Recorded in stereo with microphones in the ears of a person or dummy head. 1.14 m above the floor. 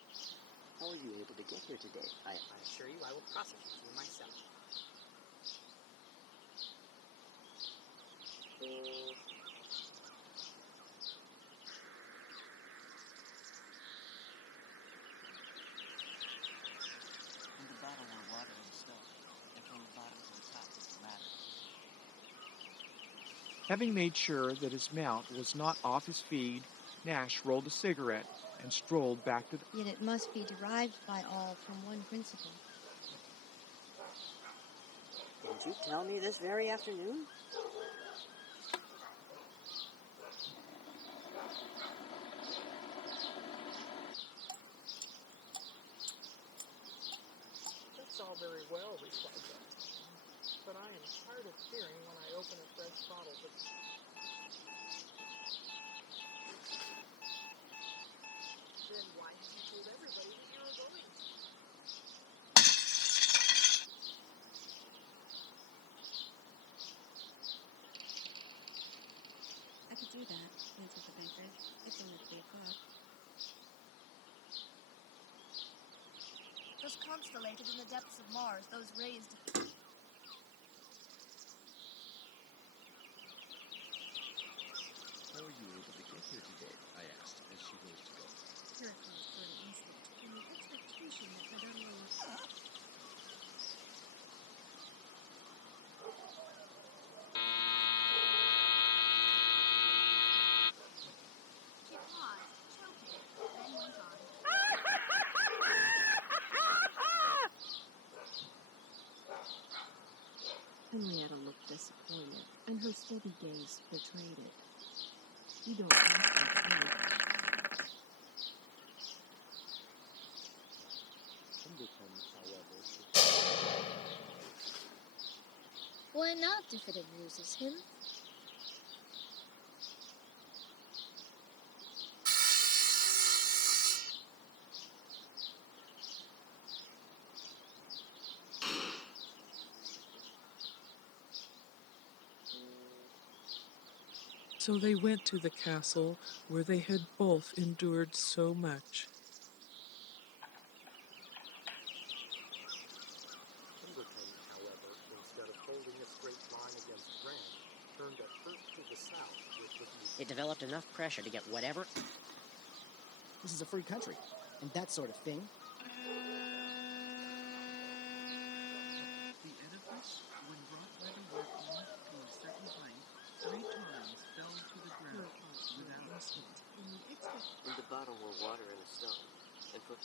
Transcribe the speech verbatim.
How were you able to get here today? I, I assure you I will prosecute you myself. In the bottle were water and snow, and from the bottom to the top was the ladder. Having made sure that his mount was not off his feed, Nash rolled a cigarette and strolled back to the... Yet it must be derived by all from one principle. Didn't you tell me this very afternoon? That's all very well, replied Justin. But I am tired of hearing when I open a fresh bottle that... Then why did you told everybody that you were going? I could do that, answered the baker. It's only three o'clock. Those constellated in the depths of Mars, those raised... How were you able to get here today? I asked as she rose to go. Terrified for an instant, in the expectation that Madame Lalande... She paused, choking, then went on. Henrietta looked disappointed, and her steady gaze betrayed it. You don't ask for food. Pemberton, however, should... Why not, if it amuses him? So they went to the castle where they had both endured so much. Pemberton, however, instead of holding a straight line against Grant, turned at first to the south with the... It developed enough pressure to get whatever... This is a free country, and that sort of thing. The edifice, when brought ready working to a certain height, three times fell to the ground without a hit. In the bottle were water and a stone, and put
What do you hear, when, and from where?
0.8 s a man speaking: 25° right (ahead or behind)
2.5 s a man speaking: 75° left (ahead or behind)
8.6 s a piano: 35° right (ahead or behind)
11.7 s a buzzer: 70° right (ahead or behind)
17.6 s a man speaking: 35° left (ahead or behind)
23.7 s a man speaking: 5° left (ahead or behind)
29.7 s a woman speaking: 50° left (ahead or behind)
35.4 s a man speaking: 15° right (ahead or behind)
38.7 s boiling: 35° left (ahead or behind)
44.5 s dripping: 30° right (ahead or behind)
48.0 s a woman speaking: 20° right (ahead or behind)
53.6 s an alarm clock: 5° left (ahead or behind)
58.8 s a woman speaking: 85° right
62.6 s breaking glass: 65° left (ahead or behind)
68.0 s a rattle: 30° right (ahead or behind)
69.9 s a woman speaking: 85° right
76.8 s a woman speaking: 55° left (ahead or behind)
79.5 s a door slam: 70° right (ahead or behind)
85.3 s a man speaking: centre (ahead or behind)
88.8 s a woman speaking: 70° right (ahead or behind)
92.2 s a cupboard door: 10° right (ahead or behind)
97.3 s a buzzer: 25° left (ahead or behind)
101.8 s a woman speaking: 75° left (ahead or behind)
104.4 s laughter: 10° right (ahead or behind)
110.9 s a woman speaking: 85° right
115.9 s a rattle: 15° right (ahead or behind)
121.6 s a man speaking: centre (ahead or behind)
123.1 s a door slam: 35° left (ahead or behind)
126.1 s a woman speaking: 25° left (ahead or behind)
132.2 s sawing: 50° right (ahead or behind)
138.6 s a gunshot: centre (ahead or behind)
142.5 s a piano: 60° right (ahead or behind)
144.6 s a woman speaking: 60° left (ahead or behind)
150.4 s a squeak: 10° left (ahead or behind)
153.8 s a man speaking: 85° right
160.2 s a man speaking: 5° right (ahead or behind)
161.9 s a thud: 65° right (ahead or behind)
163.4 s a man speaking: 20° left (ahead or behind)
165.8 s a violin: 55° left (ahead or behind)
169.4 s a woman speaking: 80° right
175.1 s a woman speaking: 50° right (ahead or behind)
177.6 s a man speaking: 35° left (ahead or behind)